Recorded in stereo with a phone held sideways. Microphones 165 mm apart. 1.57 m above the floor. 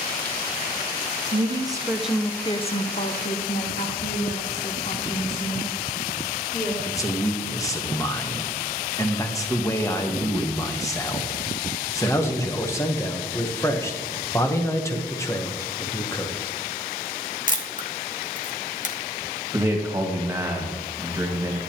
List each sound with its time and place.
1.3 s a woman speaking: 35° right (ahead or behind), 0.8 m; by 6.8 s 85° left, 3 m
6.8 s a man speaking: 20° left (ahead or behind), 1.1 m
12.1 s a man speaking: 15° left (ahead or behind), 0.9 m
17.5 s a camera shutter: 55° left (ahead or behind), 0.9 m
19.5 s a man speaking: 20° right (ahead or behind), 1.7 m